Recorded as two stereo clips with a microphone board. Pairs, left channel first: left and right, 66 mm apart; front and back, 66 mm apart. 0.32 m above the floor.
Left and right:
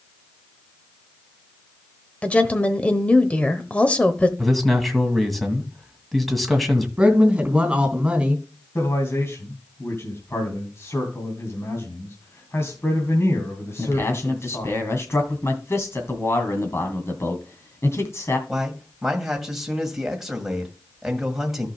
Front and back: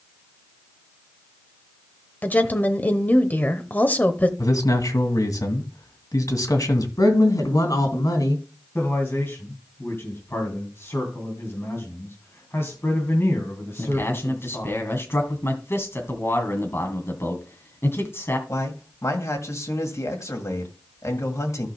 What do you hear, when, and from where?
2.2 s a woman speaking: 35° left, 1.0 m
4.4 s a man speaking: straight ahead, 1.9 m
7.0 s a woman speaking: 15° right, 3.5 m
8.8 s a man speaking: 50° left, 3 m
13.8 s a man speaking: 50° left, 2.5 m
18.5 s a man speaking: 5° right, 2.0 m